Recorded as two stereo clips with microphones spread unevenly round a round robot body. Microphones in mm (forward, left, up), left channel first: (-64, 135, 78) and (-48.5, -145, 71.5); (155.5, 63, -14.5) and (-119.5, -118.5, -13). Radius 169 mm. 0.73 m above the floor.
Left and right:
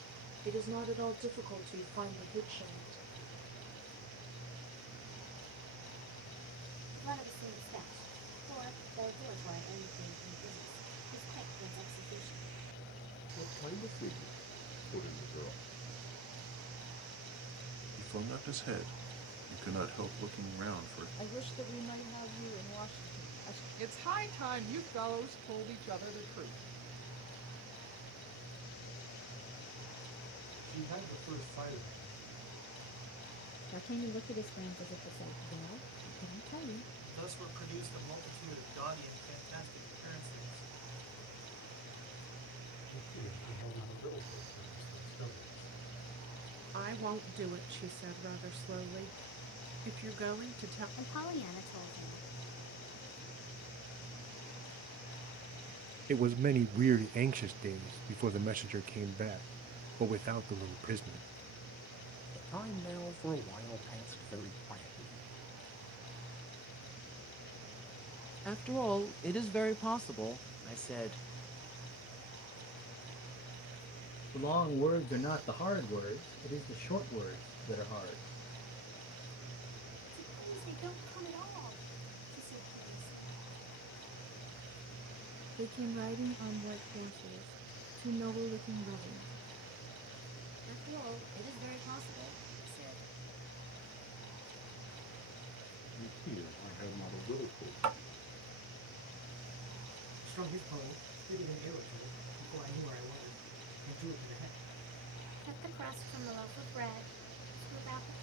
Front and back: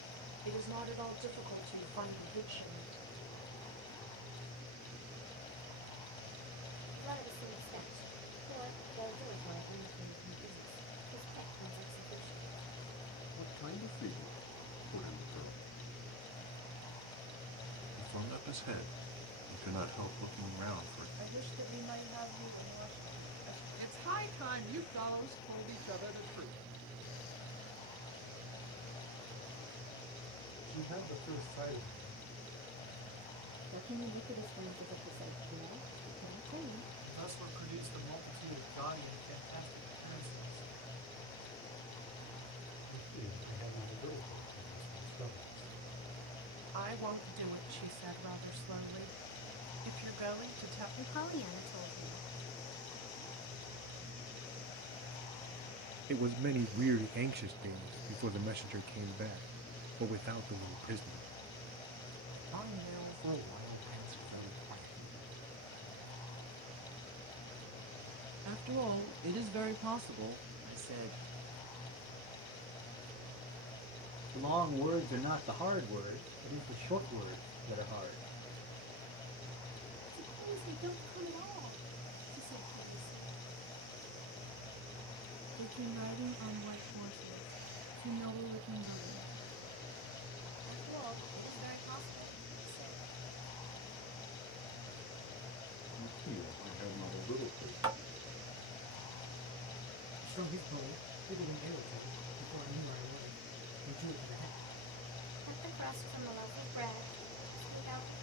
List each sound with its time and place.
0.5 s a woman speaking: 135° right, 2.5 m
7.0 s a woman speaking: 95° right, 3 m
13.4 s a man speaking: 50° left, 0.9 m
18.0 s a man speaking: 115° right, 1.5 m
21.2 s a woman speaking: 165° left, 1.3 m
23.8 s a woman speaking: 100° right, 1.1 m
30.6 s a man speaking: 110° right, 4 m
33.7 s a woman speaking: 145° left, 1.0 m
37.0 s a man speaking: 115° right, 4 m
42.9 s a man speaking: 80° left, 1.6 m
46.7 s a woman speaking: 140° right, 1.5 m
51.0 s a woman speaking: 80° left, 1.0 m
56.1 s a man speaking: 115° right, 0.5 m
62.4 s a man speaking: 175° left, 1.1 m
68.5 s a woman speaking: straight behind, 0.7 m
74.3 s a man speaking: 150° left, 1.3 m
80.1 s a woman speaking: 85° right, 4 m
85.6 s a woman speaking: 125° right, 1.2 m
90.7 s a woman speaking: 140° right, 1.8 m
96.0 s a man speaking: 80° left, 1.2 m
97.8 s tapping: 70° right, 2 m
100.2 s a man speaking: 80° right, 3.5 m
105.5 s a woman speaking: 105° right, 3 m